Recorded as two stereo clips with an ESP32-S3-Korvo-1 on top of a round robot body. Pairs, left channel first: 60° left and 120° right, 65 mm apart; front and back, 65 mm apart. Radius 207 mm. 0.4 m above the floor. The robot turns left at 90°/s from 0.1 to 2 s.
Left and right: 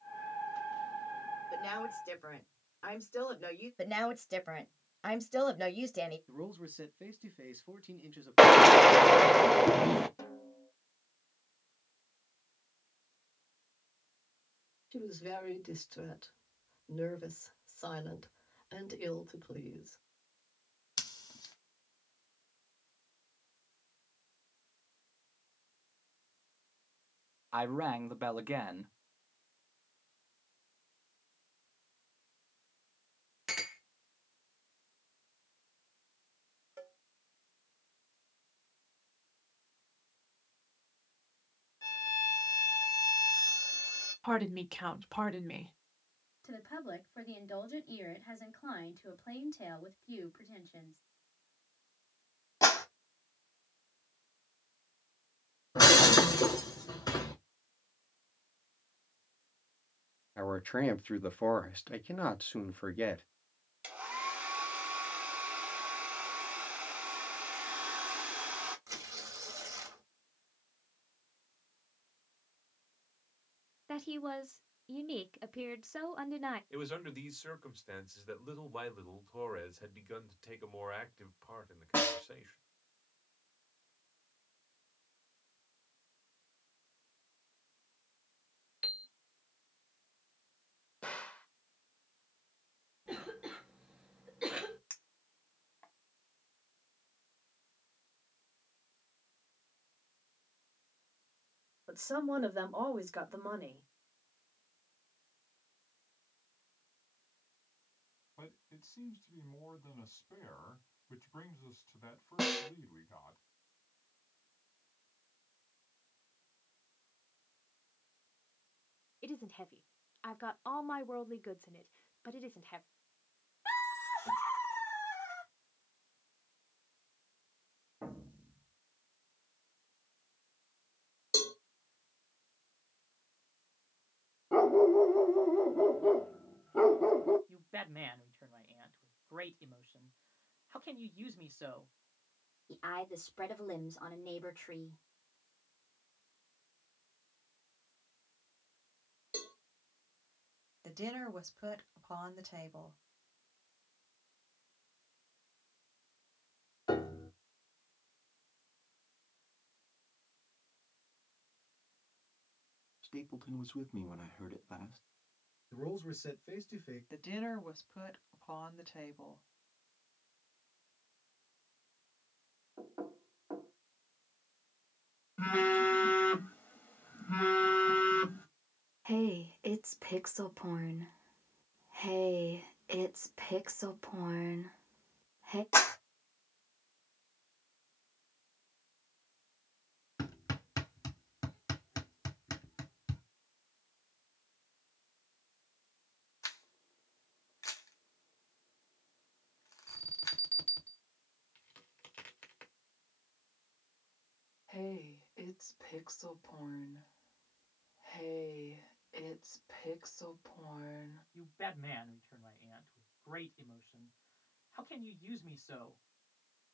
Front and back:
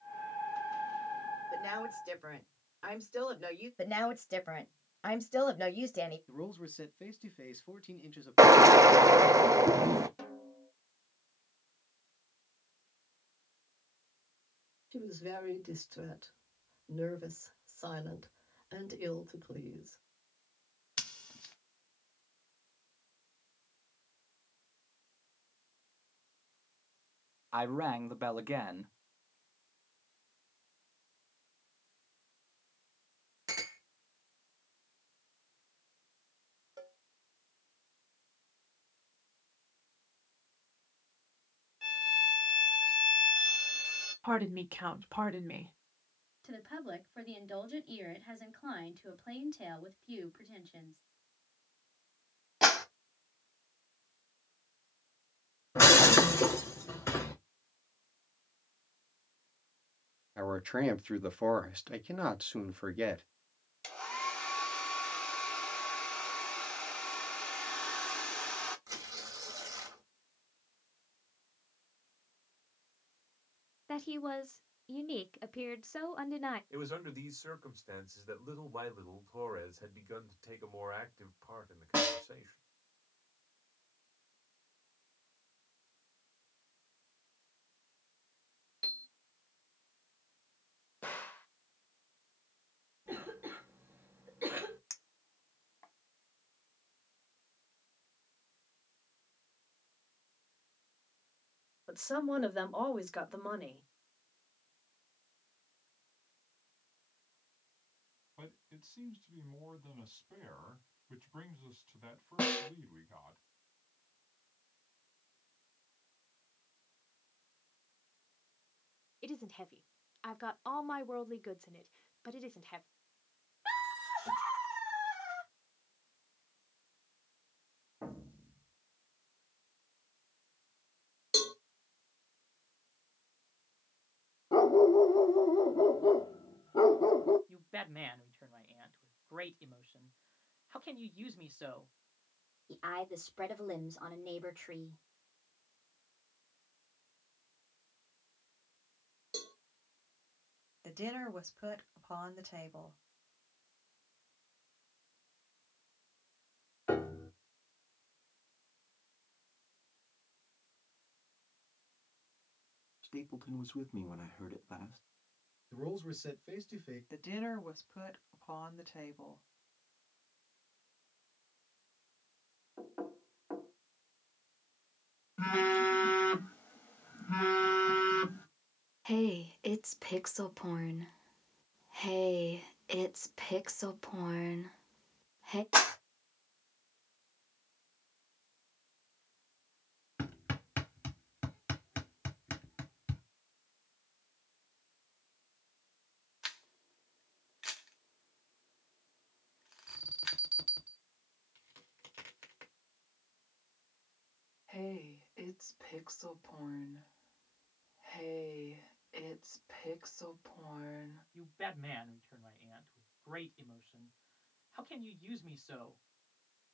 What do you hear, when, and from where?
1.5 s a woman speaking: 155° left, 2.5 m; by 3.7 s 110° left, 2.5 m
3.8 s a woman speaking: 30° right, 1.1 m
6.3 s a man speaking: 60° right, 1.1 m
8.4 s a drill: 155° left, 0.6 m
10.2 s a snare drum: 80° left, 2.0 m
14.9 s a woman speaking: 130° left, 1.9 m
21.0 s scissors: 75° left, 0.7 m
27.5 s a man speaking: 155° right, 0.9 m
33.5 s a clink: 155° left, 1.0 m
36.8 s a cowbell: 170° right, 1.2 m
41.8 s a violin: 95° left, 1.9 m
44.2 s a woman speaking: 165° left, 1.0 m
46.4 s a woman speaking: 100° left, 2.5 m
52.6 s a clap: 95° left, 2.5 m
55.8 s breaking glass: 50° left, 1.5 m
60.4 s a man speaking: 115° left, 1.0 m
63.8 s a hair dryer: 70° right, 1.6 m
68.9 s tearing paper: 155° right, 1.3 m
73.9 s a woman speaking: 55° right, 0.8 m
76.7 s a man speaking: 160° left, 1.7 m
81.9 s a snare drum: 120° left, 2 m
88.8 s a piano: 170° left, 0.9 m
91.0 s a gunshot: 20° left, 1.0 m
93.1 s a cough: 175° left, 1.1 m
94.9 s a clink: 10° left, 0.9 m
101.9 s a woman speaking: 100° right, 1.5 m
108.4 s a man speaking: 110° left, 2.5 m
112.4 s a snare drum: 35° right, 1.0 m
119.2 s a woman speaking: 60° left, 0.9 m
123.7 s laughter: 105° left, 2.5 m
128.0 s an explosion: 150° right, 1.1 m
131.3 s a cowbell: 90° left, 2.5 m
134.5 s a dog barking: 15° right, 0.5 m
137.5 s a man speaking: 130° right, 1.1 m
142.7 s a woman speaking: 115° left, 2 m
149.3 s a cowbell: straight behind, 0.7 m
150.8 s a woman speaking: 135° right, 1.5 m
156.9 s a piano: 65° left, 0.6 m
163.0 s a man speaking: 15° left, 1.4 m
165.7 s a man speaking: 100° left, 2.5 m
167.1 s a woman speaking: 20° left, 1.3 m
172.8 s knocking: 115° right, 1.2 m
175.4 s a phone buzzing: 35° left, 1.3 m
179.1 s a woman speaking: 90° right, 1.0 m
185.7 s a clap: 110° left, 2.5 m
190.2 s hammering: 60° left, 2.5 m
196.4 s a camera shutter: 95° left, 1.1 m
199.9 s an alarm: 115° left, 2.5 m
201.6 s a crack: 125° left, 1.7 m
204.7 s a woman speaking: 75° left, 1.9 m
211.3 s a man speaking: 100° left, 2.5 m